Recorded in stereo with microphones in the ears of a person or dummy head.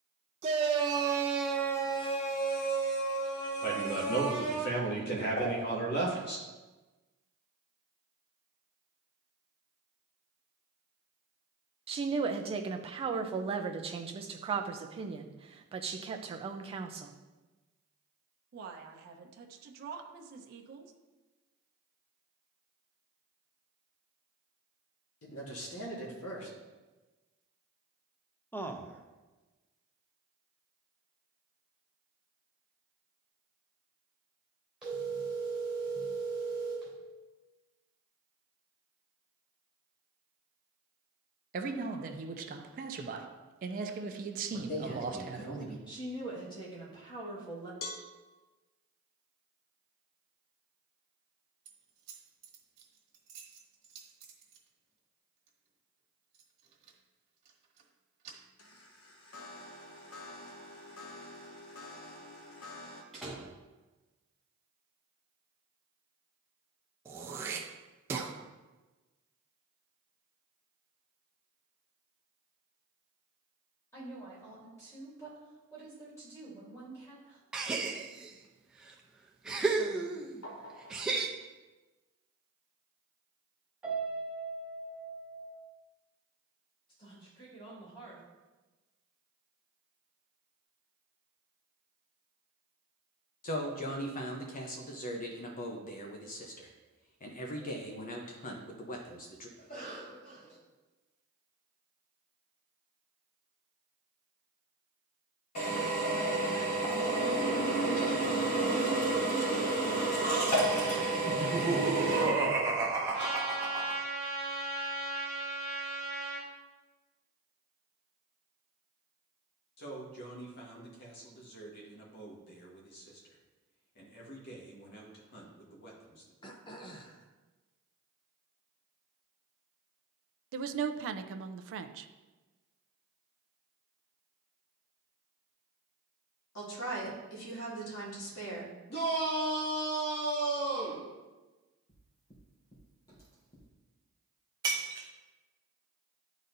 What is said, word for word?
I do not know if the family can have any other lefties. She knew it had taken a powerful lever to change Mister Cropper's opinion, but she kept her own counsel. Why, I haven't touched a drop, Missus Eagles. Didn't understand it at first. Oh. Every now and then he would stop a passerby and ask him if he had seen a lost half-orc. She knew it had taken a powerful lever. I know I oughtn't to, but what is there to do when one can't... Staunch cricket on the hearth. So Johnny found the castle deserted and abode there with his sister, and every day went out to hunt with the weapons that drew... So Johnny found the castle deserted and abode there with his sister, and every day went out to hunt with the weapons that... There was no panic among the French. I'll try it, if you have the time to spare. Goal!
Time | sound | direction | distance
0.4 | a shout | 40° right (ahead or behind) | 1.1 m
3.6 | a man speaking | 55° left (ahead or behind) | 1.6 m
5.4 | dishes clattering | 45° left (ahead or behind) | 3.5 m
11.9 | a woman speaking | 35° right (ahead or behind) | 0.6 m
18.5 | a woman speaking | 60° right (ahead or behind) | 0.9 m
25.2 | a man speaking | 75° left (ahead or behind) | 1.6 m
28.5 | a man speaking | 10° left (ahead or behind) | 0.7 m
34.8 | a phone ringing | 5° right (ahead or behind) | 3.5 m
41.5 | a man speaking | 45° right (ahead or behind) | 0.7 m
44.5 | a man speaking | 55° left (ahead or behind) | 1.9 m
45.9 | a woman speaking | 20° left (ahead or behind) | 1.6 m
47.8 | a cowbell | 65° left (ahead or behind) | 0.7 m
51.6 | keys jangling | 40° right (ahead or behind) | 1.5 m
58.6 | a chime | 70° left (ahead or behind) | 0.8 m
63.1 | a door slam | centre (ahead or behind) | 1.6 m
67.0 | throat clearing | 15° right (ahead or behind) | 0.7 m
73.9 | a woman speaking | 15° left (ahead or behind) | 3.5 m
77.5 | a gasp | 5° right (ahead or behind) | 0.6 m
80.4 | tapping | 80° left | 1.4 m
83.8 | a piano | 10° right (ahead or behind) | 2.5 m
86.9 | a woman speaking | 25° left (ahead or behind) | 3 m
93.4 | a man speaking | 45° left (ahead or behind) | 0.8 m
99.6 | a cough | 40° left (ahead or behind) | 1.9 m
105.5 | a drill | 55° left (ahead or behind) | 3 m
111.2 | laughter | 15° right (ahead or behind) | 1.2 m
113.1 | a trumpet | 40° left (ahead or behind) | 1.4 m
119.8 | a man speaking | 60° left (ahead or behind) | 1.4 m
126.4 | throat clearing | 25° left (ahead or behind) | 0.6 m
130.5 | a woman speaking | 80° right | 0.5 m
136.6 | a woman speaking | 90° left | 2 m
138.9 | a shout | 50° left (ahead or behind) | 1.4 m
141.9 | footsteps | 35° left (ahead or behind) | 2.5 m
144.6 | breaking glass | 25° right (ahead or behind) | 1.0 m